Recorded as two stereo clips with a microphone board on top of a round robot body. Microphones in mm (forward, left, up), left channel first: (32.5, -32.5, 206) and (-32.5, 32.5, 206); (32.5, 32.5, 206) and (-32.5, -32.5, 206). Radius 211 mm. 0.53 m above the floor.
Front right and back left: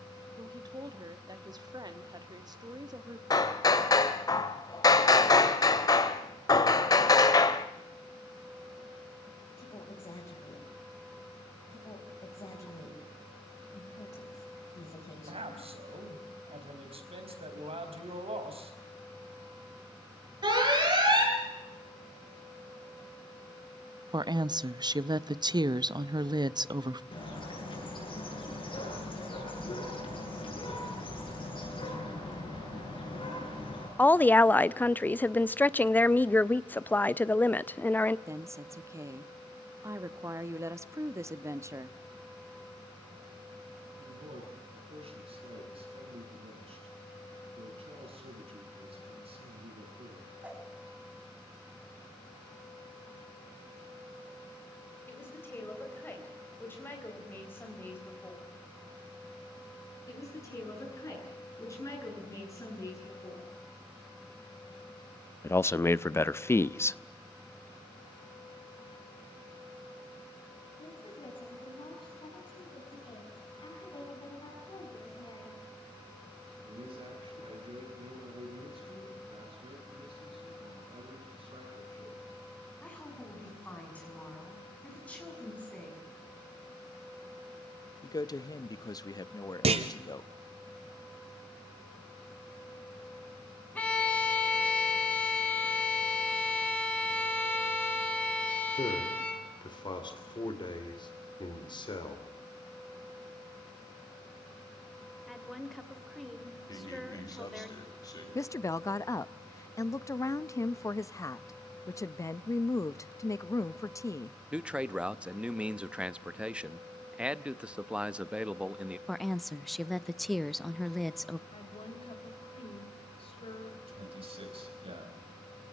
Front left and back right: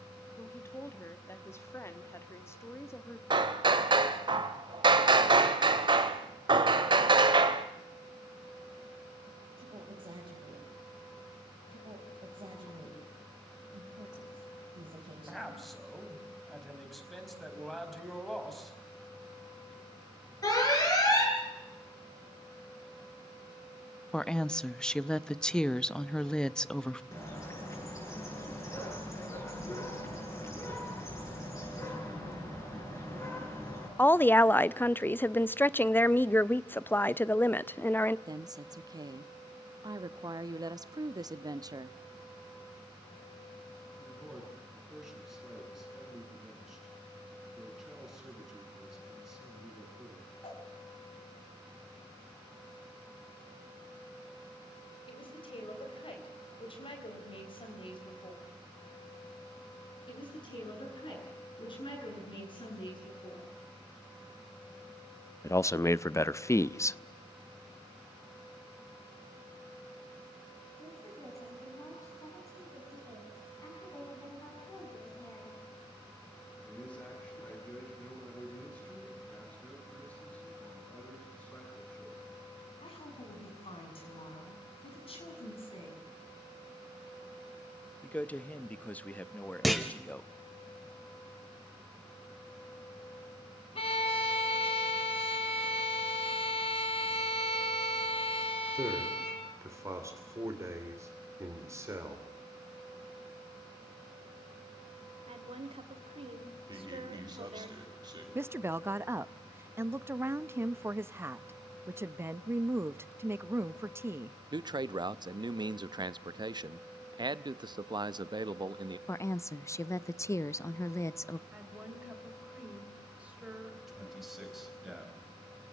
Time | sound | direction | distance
0.4 | a woman speaking | 100° left | 2.0 m
3.3 | hammering | 95° right | 1.0 m
9.6 | a woman speaking | 90° right | 5 m
15.3 | a man speaking | 135° left | 4.5 m
20.4 | an alarm | 95° left | 9.5 m
24.1 | a woman speaking | 125° left | 0.8 m
27.1 | a bird | 15° right | 9 m
34.0 | a woman speaking | 5° left | 0.8 m
38.3 | a woman speaking | 175° right | 0.9 m
44.0 | a man speaking | 140° left | 9 m
50.4 | a whoosh | 60° left | 5.5 m
55.1 | a woman speaking | 20° left | 4.5 m
60.1 | a woman speaking | 10° left | 9 m
65.4 | a man speaking | 5° left | 0.8 m
70.8 | a woman speaking | 10° right | 5.5 m
76.6 | a man speaking | 115° left | 7.5 m
82.8 | a woman speaking | 30° left | 7 m
88.0 | a man speaking | 25° right | 1.0 m
89.6 | a clunk | 135° left | 0.5 m
93.8 | a violin | 30° left | 4 m
98.8 | a man speaking | 80° right | 3 m
105.3 | a woman speaking | 135° right | 2.5 m
106.7 | a man speaking | 95° right | 5 m
108.3 | a woman speaking | 85° right | 0.7 m
114.5 | a man speaking | 150° right | 0.9 m
119.1 | a woman speaking | 45° left | 0.7 m
121.5 | a woman speaking | 60° right | 4 m
123.9 | a man speaking | 135° left | 5.5 m